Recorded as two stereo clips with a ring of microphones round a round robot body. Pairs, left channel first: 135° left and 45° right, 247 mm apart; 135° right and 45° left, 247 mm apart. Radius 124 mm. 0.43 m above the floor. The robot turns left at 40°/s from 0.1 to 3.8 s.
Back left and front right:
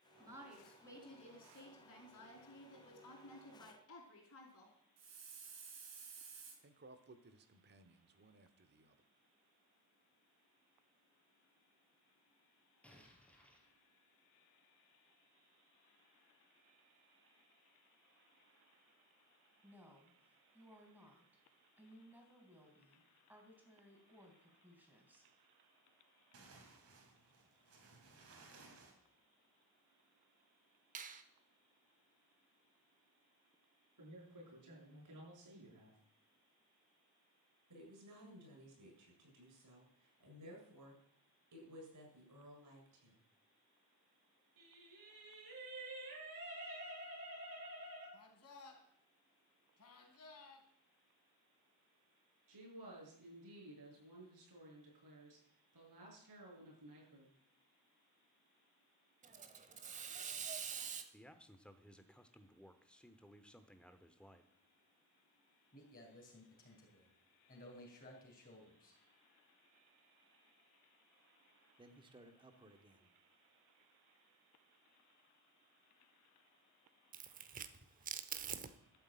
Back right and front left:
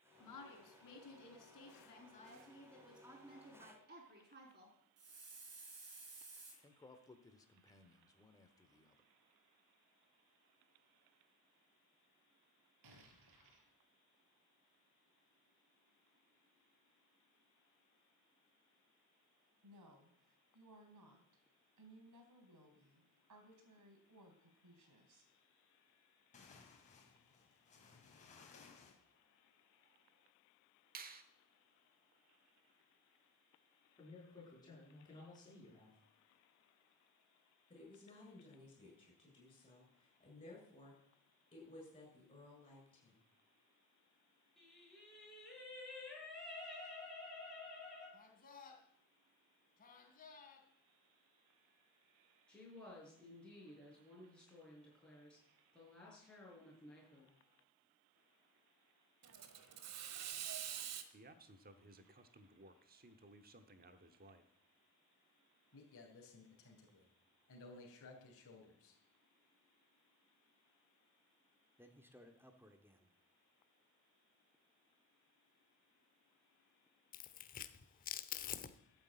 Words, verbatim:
Marius created a state of anxiety that was augmented by every trifle. Pencroft looked at his companions, one after the other. No, you are not, and you never will be, arbitrary or capricious. From your quick return, one can almost say you have. But it was not in Johnny's nature to do so, and therefore it was that the Earl liked him. Time's up! Time's up! She was, indeed, as one historian declares, the last heroine of knighthood. The absence of his accustomed work seemed to leave something out of his life. Mitya listened attentively, and only shrugged his shoulders. Then he started upward again.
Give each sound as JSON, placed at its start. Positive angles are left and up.
{"t": 0.2, "sound": "a woman speaking", "azimuth_deg": -120, "distance_m": 5.0}
{"t": 5.0, "sound": "a hiss", "azimuth_deg": -5, "distance_m": 4.0}
{"t": 6.6, "sound": "a man speaking", "azimuth_deg": -65, "distance_m": 1.2}
{"t": 12.8, "sound": "an explosion", "azimuth_deg": 50, "distance_m": 3.0}
{"t": 19.6, "sound": "a woman speaking", "azimuth_deg": 40, "distance_m": 3.5}
{"t": 26.3, "sound": "tearing paper", "azimuth_deg": -75, "distance_m": 3.5}
{"t": 30.9, "sound": "a finger snap", "azimuth_deg": 5, "distance_m": 1.1}
{"t": 34.0, "sound": "a man speaking", "azimuth_deg": -60, "distance_m": 7.5}
{"t": 37.7, "sound": "a woman speaking", "azimuth_deg": -65, "distance_m": 7.5}
{"t": 44.6, "sound": "singing", "azimuth_deg": -45, "distance_m": 7.5}
{"t": 48.1, "sound": "a man speaking", "azimuth_deg": 165, "distance_m": 3.5}
{"t": 52.5, "sound": "a woman speaking", "azimuth_deg": -50, "distance_m": 7.0}
{"t": 59.2, "sound": "a hiss", "azimuth_deg": 20, "distance_m": 1.2}
{"t": 61.1, "sound": "a man speaking", "azimuth_deg": 55, "distance_m": 0.9}
{"t": 65.7, "sound": "a man speaking", "azimuth_deg": -170, "distance_m": 3.5}
{"t": 71.8, "sound": "a man speaking", "azimuth_deg": -20, "distance_m": 1.2}
{"t": 77.1, "sound": "tearing paper", "azimuth_deg": -90, "distance_m": 0.9}